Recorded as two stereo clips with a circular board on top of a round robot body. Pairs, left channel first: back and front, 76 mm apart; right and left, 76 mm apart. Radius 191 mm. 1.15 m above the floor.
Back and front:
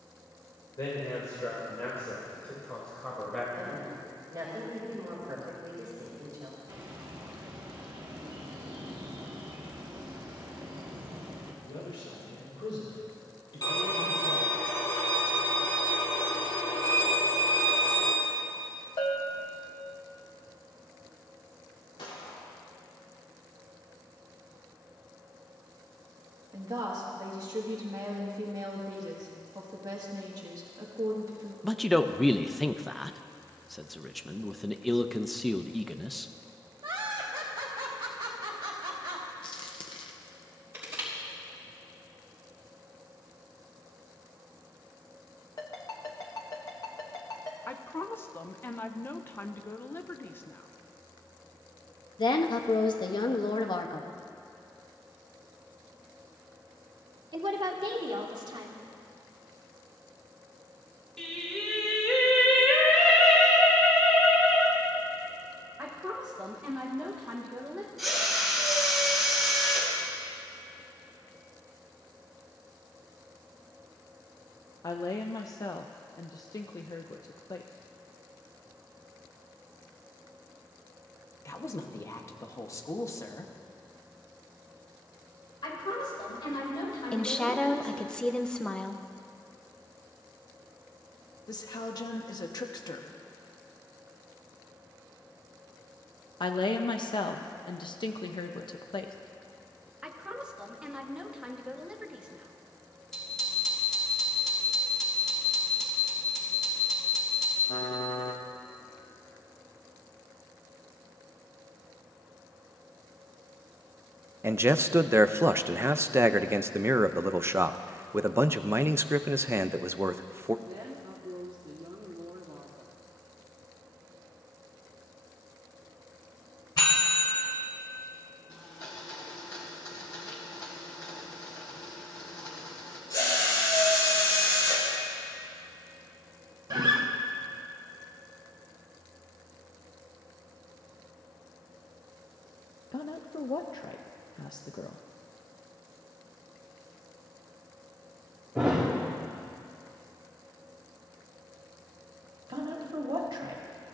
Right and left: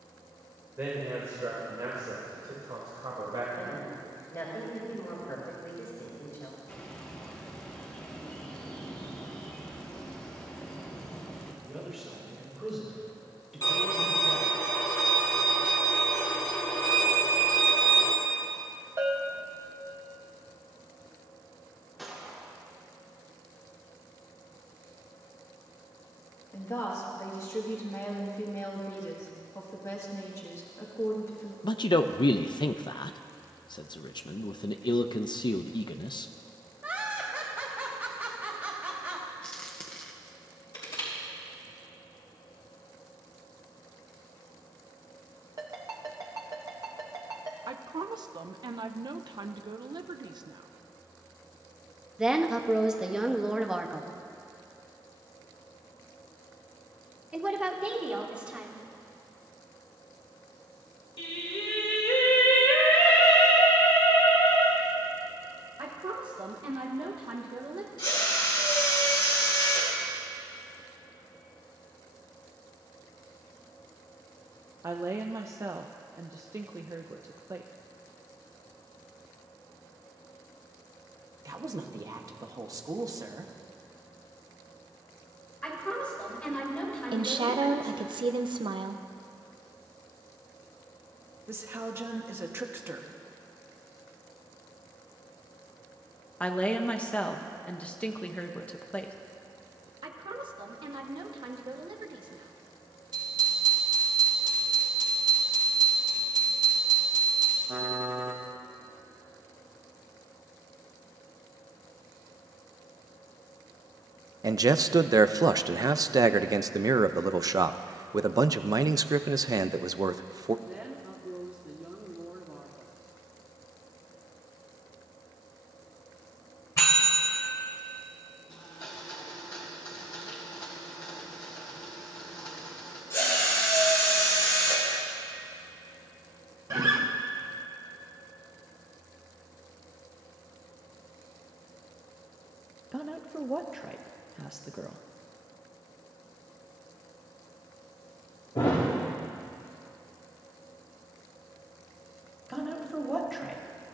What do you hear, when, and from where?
0.8 s a man speaking: 150° left, 2.5 m; by 3.5 s 95° left, 3.5 m
3.5 s a woman speaking: 50° right, 3 m
6.7 s a bird: 30° right, 1.8 m
11.6 s a man speaking: 175° left, 4 m
13.6 s a violin: 135° right, 1.5 m
19.0 s a bell: 150° left, 0.8 m
22.0 s a gunshot: straight behind, 3.5 m
26.5 s a woman speaking: 40° right, 1.7 m
31.6 s a man speaking: 90° right, 0.6 m
36.8 s laughter: 20° left, 2 m
39.4 s a crack: 165° right, 0.5 m
40.7 s crushing: 65° right, 3 m
45.6 s a ringtone: 135° left, 0.5 m
47.7 s a woman speaking: 115° left, 0.5 m
52.2 s a woman speaking: 170° left, 1.0 m
57.3 s a woman speaking: 15° left, 1.9 m
61.2 s singing: 100° right, 2.5 m
65.8 s a woman speaking: 70° left, 1.0 m
68.0 s a drill: 90° right, 4.5 m
74.8 s a woman speaking: 140° left, 0.6 m
81.5 s a woman speaking: 130° left, 1.1 m
85.6 s a woman speaking: 165° right, 4 m
87.1 s a woman speaking: 100° left, 0.6 m
91.5 s a woman speaking: 145° left, 1.2 m
96.4 s a woman speaking: 165° right, 0.8 m
100.0 s a woman speaking: 75° left, 1.4 m
103.1 s a bicycle bell: 95° left, 5.5 m
107.7 s typing on a keyboard: 145° left, 0.6 m
114.4 s a man speaking: 55° left, 0.6 m
120.7 s a woman speaking: 25° left, 1.5 m
126.8 s a bell: 145° right, 1.5 m
128.5 s a blender: 130° right, 1.6 m
133.1 s a drill: 145° right, 4.5 m
136.7 s a guitar: 40° left, 0.7 m
142.9 s a woman speaking: 170° left, 0.6 m
148.6 s a thud: 75° right, 2.5 m
152.5 s a woman speaking: straight ahead, 2 m